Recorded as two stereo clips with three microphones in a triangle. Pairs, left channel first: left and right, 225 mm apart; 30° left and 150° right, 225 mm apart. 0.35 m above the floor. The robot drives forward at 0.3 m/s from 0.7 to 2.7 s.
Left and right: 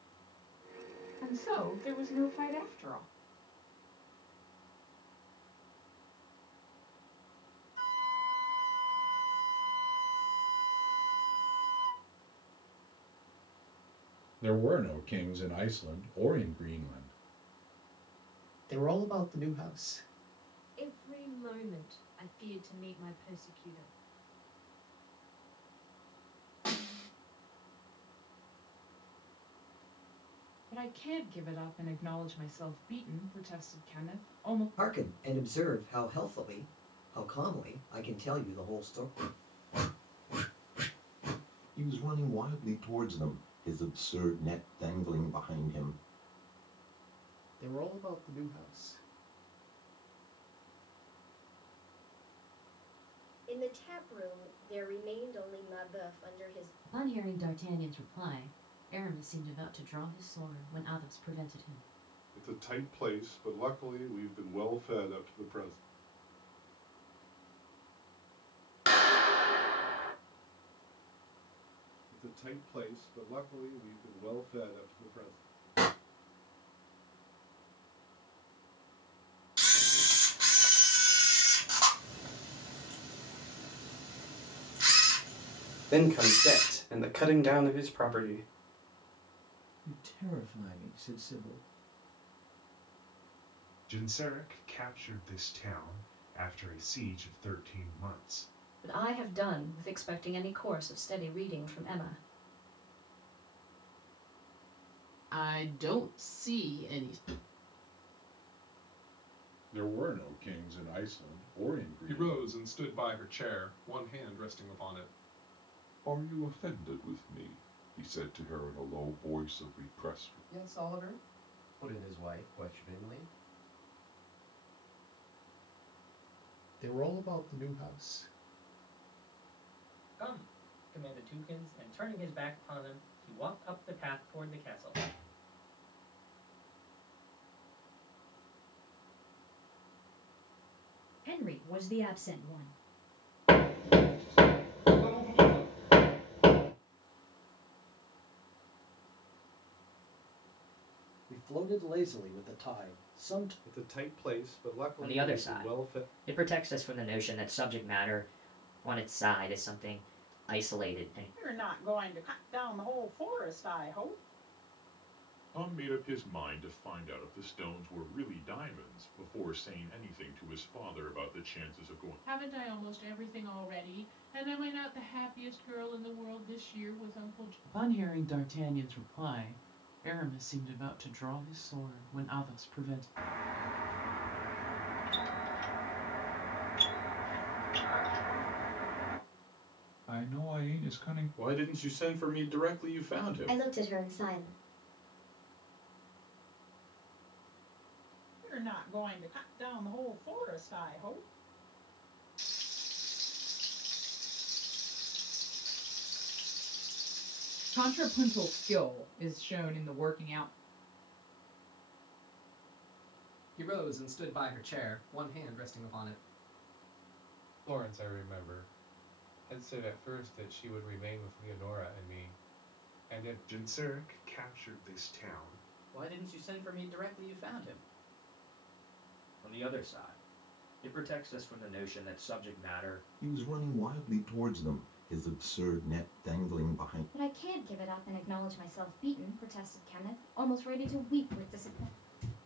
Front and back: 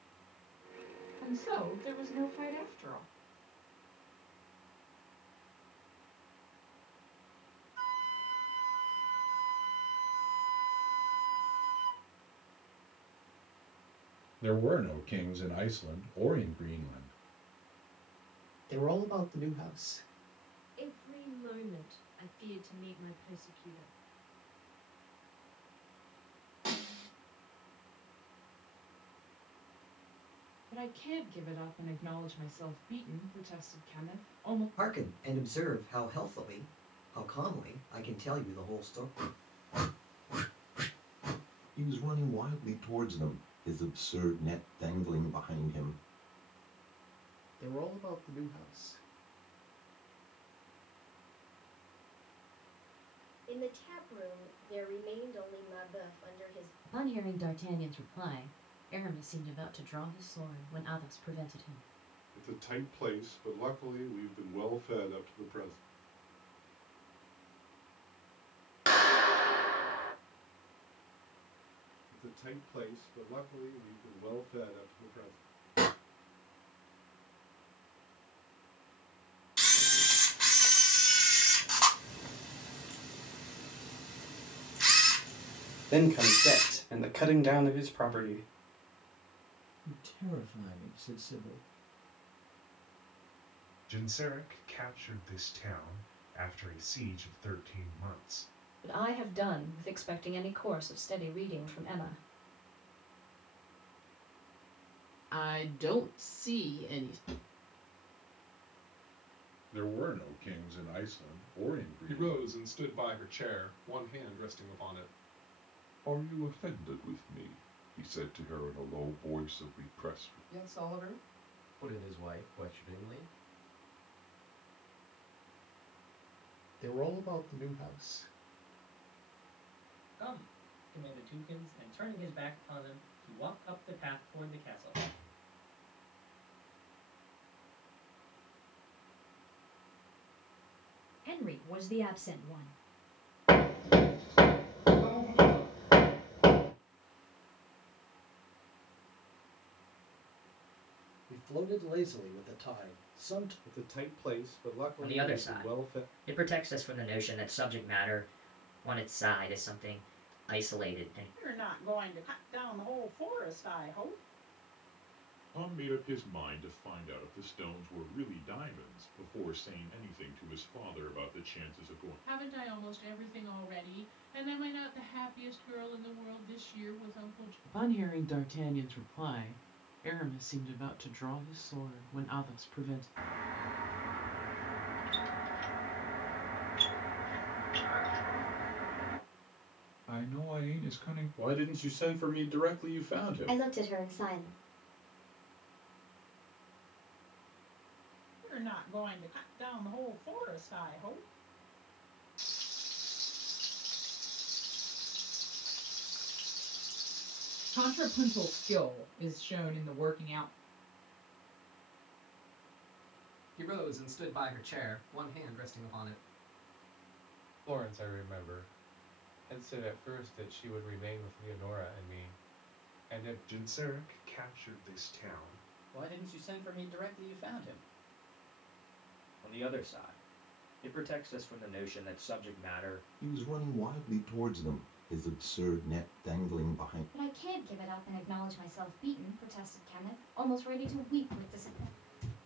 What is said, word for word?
And so, there was no fight after all. There were no kings in Iceland or in Greenland. They were all about the new house. Every moment I feared to meet my persecutor. But I can't give it up and acknowledge myself beaten, protested Kenneth. Almost. Hearken and observe how healthily, how calmly I can tell you the whole story. He was running wildly towards them, his absurd net dangling behind him. They were all about the new house. In the tap room, there remained only Mabeuf under his... Upon hearing D'Artagnan's reply, Aramis seemed about to draw his sword when Athos prevented him. It's a tight place, but luckily we've been well fed up to the present. It's a tight place, but luckily we've been well fed up to the present. Then comes debt and the cutting down of his property. You terrify me, said Sybil. Genseric captured this town after a siege of thirteen months. But I have done with expecting any course of steady reading from Emma. I don't see any. There were no kings in Iceland or in Greenland. He rose and stood by her chair, one hand resting upon it. Are you offended with me? He said to her in a low voice of repressed. Yes, Oliver? Put in his wife questioningly. They were all about the new house. Come, commanded Tukins, and turning his back upon them, he walked up the path toward the castle. Henry was the absent one. We floated lazily with the tide. Some t it's a tight place, but luckily on the other side, well fit. It protects us from the notion that subject matter on its side is something isolated. And you're not going to cut down the whole forest, I hope. Tom made up his mind to find out if the stones were really diamonds before saying anything to his father about the chances of going. Haven't I almost everything already? And am I not the happiest girl in the world this year with Uncle John? Upon hearing D'Artagnan's reply, Aramis seemed about to draw his sword when Athos prevented. I know I ain't as cunning. Why didn't you send for me directly you found him? I looked at her in silence. You're not going to cut down the whole forest, I hope. Contrapuntal skill is shown in the working out. He rose and stood by her chair, one hand resting upon it. Florence, I remember, had said at first that she would remain with Leonora and me. And if Genseric captured this town... Why didn't you send for me directly you found him? On the other side, it protects us from the notion that subject matter... He was running wildly towards them, his absurd net dangling behind... But I can't give it up and acknowledge myself beaten, protested Kenneth, almost ready to weep with disappointment.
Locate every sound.
1.2 s a woman speaking: 150° left, 1.3 m; by 3.1 s 165° left, 1.5 m
7.8 s a flute: 145° left, 2 m
14.4 s a man speaking: 130° right, 1.0 m
18.7 s a man speaking: straight behind, 1.8 m
20.8 s a woman speaking: 175° left, 1.8 m
26.6 s a snare drum: 170° left, 1.8 m
30.7 s a woman speaking: 175° left, 1.4 m
34.8 s a man speaking: 90° left, 1.6 m
39.2 s a whoosh: 115° left, 1.3 m
41.8 s a man speaking: 150° left, 1.6 m
47.6 s a man speaking: 40° right, 1.2 m
53.5 s a woman speaking: straight behind, 1.5 m
56.9 s a woman speaking: 55° right, 0.9 m
62.4 s a man speaking: 170° right, 1.8 m
68.9 s a clap: 70° left, 1.1 m
72.1 s a man speaking: 150° right, 1.5 m
75.8 s a door slam: 70° left, 0.8 m
79.6 s a camera shutter: 55° right, 0.7 m
85.9 s a man speaking: 160° right, 1.5 m
89.8 s a man speaking: 120° right, 1.3 m
93.9 s a man speaking: 140° left, 1.9 m
98.8 s a woman speaking: 160° left, 1.9 m
105.3 s a woman speaking: 40° right, 0.9 m
107.3 s a drawer: 85° left, 0.6 m
109.7 s a man speaking: 160° right, 1.6 m
112.1 s a man speaking: 170° left, 1.8 m
116.0 s a man speaking: 130° left, 1.0 m
120.5 s a man speaking: 160° left, 2 m
126.8 s a man speaking: 75° left, 1.3 m
130.2 s a man speaking: 175° left, 1.8 m
134.9 s knocking: 115° right, 1.1 m
141.2 s a woman speaking: 70° left, 1.4 m
143.5 s hammering: 75° left, 0.6 m
151.3 s a man speaking: 155° right, 1.6 m
153.7 s a man speaking: 165° right, 0.9 m
155.0 s a man speaking: 165° right, 2 m
161.4 s a woman speaking: 170° right, 1.7 m
165.5 s a man speaking: 175° left, 1.0 m
172.3 s a woman speaking: 165° right, 2 m
177.7 s a woman speaking: 40° right, 0.8 m
183.2 s a doorbell: 160° left, 2.5 m
190.1 s a man speaking: 65° left, 0.9 m
191.4 s a man speaking: 165° right, 1.2 m
193.5 s a woman speaking: 70° left, 1.2 m
198.4 s a woman speaking: 130° right, 1.2 m
202.4 s frying: 110° left, 1.3 m
207.8 s a woman speaking: 110° right, 1.1 m
213.6 s a man speaking: 150° left, 2.5 m
217.7 s a man speaking: 155° left, 2 m
223.5 s a man speaking: 155° left, 1.0 m
225.9 s a man speaking: 155° right, 1.5 m
229.4 s a man speaking: 60° left, 1.3 m
233.2 s a man speaking: 40° left, 1.0 m
237.1 s a woman speaking: 145° left, 1.7 m
240.8 s a cupboard door: 105° left, 1.3 m